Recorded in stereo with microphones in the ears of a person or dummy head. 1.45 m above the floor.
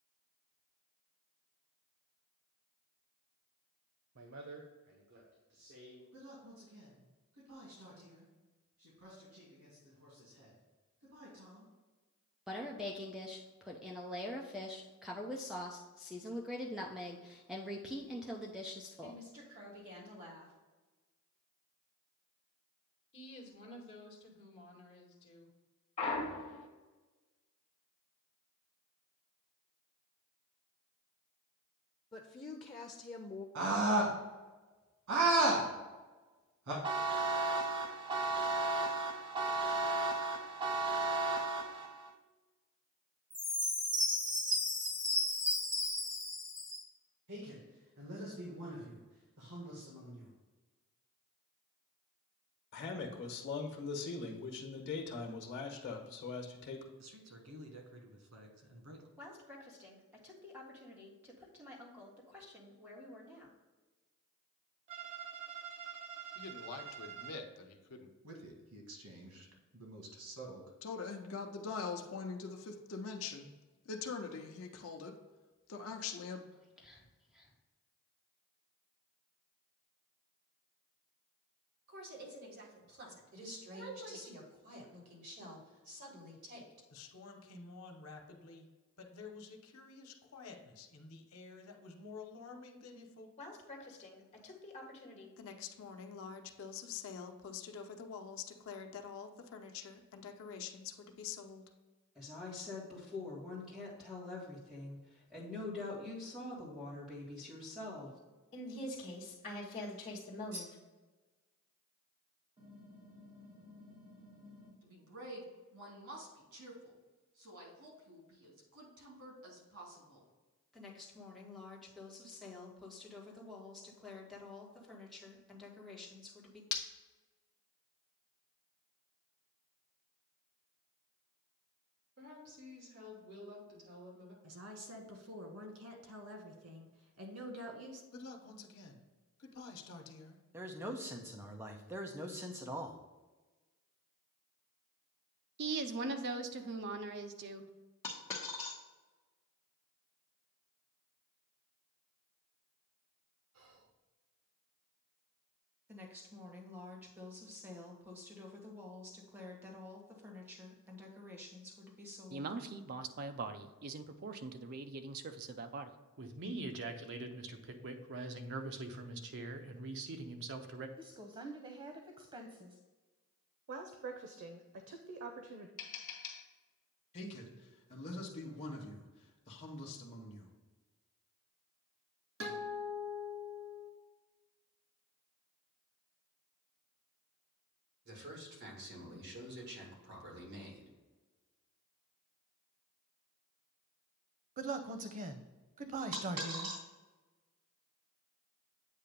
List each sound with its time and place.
4.2 s a man speaking: 70° right (ahead or behind), 0.8 m; by 6.0 s 55° right (ahead or behind), 2 m
6.1 s a man speaking: 80° right, 2.5 m
12.5 s a woman speaking: 5° right (ahead or behind), 0.6 m
19.0 s a woman speaking: 50° right (ahead or behind), 2 m
23.1 s a woman speaking: 30° left (ahead or behind), 1.8 m
26.0 s a clunk: 35° left (ahead or behind), 1.3 m
32.1 s a woman speaking: 25° left (ahead or behind), 0.5 m
33.5 s a scream: 75° right (ahead or behind), 1.5 m
36.8 s a buzzer: 25° right (ahead or behind), 0.7 m
43.3 s a chime: 45° right (ahead or behind), 2.5 m
47.3 s a man speaking: 70° right (ahead or behind), 1.8 m
52.7 s a man speaking: 60° left (ahead or behind), 1.0 m
57.0 s a man speaking: 75° right (ahead or behind), 1.4 m
59.2 s a woman speaking: 10° right (ahead or behind), 1.8 m
64.9 s a violin: 40° right (ahead or behind), 0.5 m
66.3 s a man speaking: 85° left, 1.0 m
68.2 s a man speaking: 85° right, 1.7 m
70.8 s a woman speaking: 75° left (ahead or behind), 0.7 m
76.5 s whispering: 5° right (ahead or behind), 1.6 m
81.9 s a woman speaking: 60° right (ahead or behind), 2 m
83.3 s a woman speaking: 50° right (ahead or behind), 3 m
86.9 s a man speaking: 80° left, 1.1 m
93.4 s a woman speaking: 40° left (ahead or behind), 1.8 m
95.4 s a woman speaking: 75° left (ahead or behind), 0.8 m
102.2 s a woman speaking: 5° right (ahead or behind), 1.6 m
108.5 s a woman speaking: 45° left (ahead or behind), 1.4 m
110.5 s cutlery clinking: 75° right (ahead or behind), 2.5 m
112.6 s typing on a keyboard: 30° right (ahead or behind), 2 m
114.8 s a woman speaking: 80° right, 3 m
120.7 s a woman speaking: centre (ahead or behind), 1.6 m
126.7 s breaking glass: 20° left (ahead or behind), 0.5 m
132.2 s a woman speaking: 60° right (ahead or behind), 2.5 m
134.4 s a woman speaking: 80° right, 1.5 m
138.1 s a man speaking: 80° left, 1.2 m
140.5 s a man speaking: 15° right (ahead or behind), 0.8 m
145.6 s a woman speaking: 60° right (ahead or behind), 0.8 m
148.0 s a dropped coin: 15° left (ahead or behind), 0.9 m
153.5 s whispering: 80° right, 0.9 m
155.9 s a woman speaking: 10° right (ahead or behind), 1.2 m
162.3 s a man speaking: 50° right (ahead or behind), 0.6 m
166.2 s a man speaking: 65° right (ahead or behind), 0.8 m
171.0 s a woman speaking: 25° right (ahead or behind), 0.6 m
173.7 s a woman speaking: 65° right (ahead or behind), 0.6 m
175.8 s tapping: 45° left (ahead or behind), 1.6 m
177.1 s a man speaking: 35° left (ahead or behind), 1.3 m
182.4 s a guitar: 85° right, 2.5 m
188.1 s a man speaking: 60° right (ahead or behind), 2.5 m
194.6 s a man speaking: 40° right (ahead or behind), 0.6 m
196.1 s a dropped coin: 40° right (ahead or behind), 2.5 m